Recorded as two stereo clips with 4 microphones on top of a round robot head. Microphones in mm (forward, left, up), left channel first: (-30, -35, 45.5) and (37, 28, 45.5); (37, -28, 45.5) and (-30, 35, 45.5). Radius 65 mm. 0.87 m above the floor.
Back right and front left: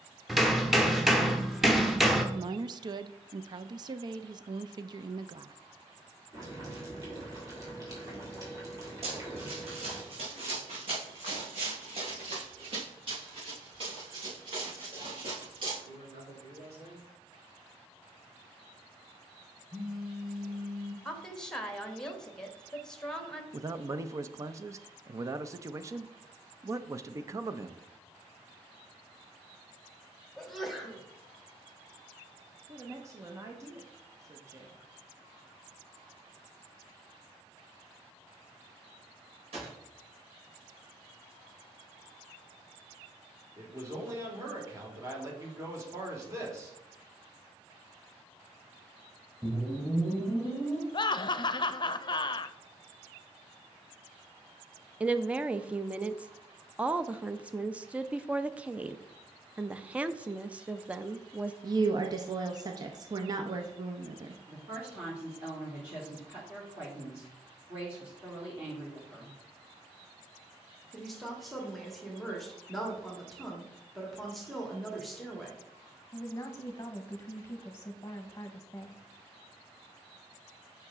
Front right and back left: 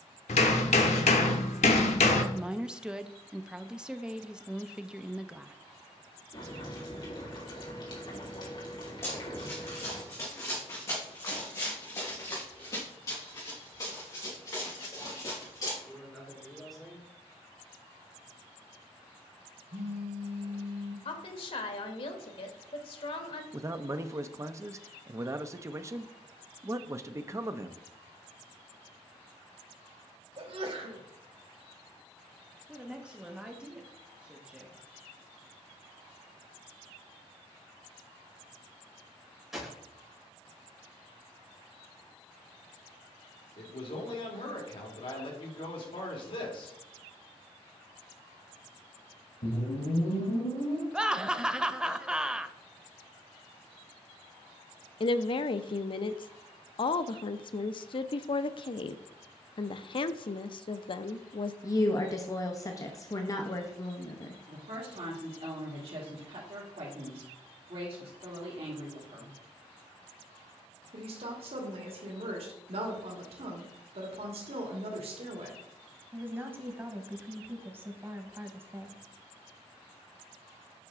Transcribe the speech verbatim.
The miner stood and proudly surveyed his own figure in the glass. Often shy on meal ticket, but strong on... Without money for his classes, and without a situation, what was to become of him? What an excellent idea, said Jim. It was only on her account that I let you go as far as this. In a very few minutes, all the huntsmen stood before the cave, and the handsomest of them was... You are disloyal subjects who are not worth ruling over. The first time since Eleanor had chosen to cut their acquaintance, Grace was thoroughly angry with her. But he stopped suddenly as he emerged, not upon the tongue, but upon still another stairway. It was not to be thought of between people so far apart as they.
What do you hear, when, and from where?
0.3 s hammering: 45° right, 0.8 m
2.3 s a woman speaking: 60° left, 0.5 m
6.3 s boiling: 10° right, 3 m
9.0 s running footsteps: 25° left, 2.5 m; by 15.7 s 10° left, 6 m
15.8 s a man speaking: 45° left, 3.5 m
19.7 s a phone buzzing: 125° left, 2 m
21.1 s a woman speaking: 55° right, 1.2 m
23.5 s a man speaking: 90° left, 0.6 m
30.4 s a sneeze: 135° left, 1.8 m
32.7 s a woman speaking: 65° left, 1.0 m
39.5 s a gunshot: 50° left, 4 m
43.6 s a man speaking: 15° right, 2.5 m
49.4 s a whoosh: 35° right, 4.5 m
50.9 s laughter: 145° right, 0.6 m
55.0 s a woman speaking: 30° right, 0.5 m
61.6 s a woman speaking: 5° left, 0.8 m
64.5 s a woman speaking: 110° left, 2 m
70.9 s a woman speaking: 135° left, 1.6 m
76.1 s a woman speaking: 175° right, 1.1 m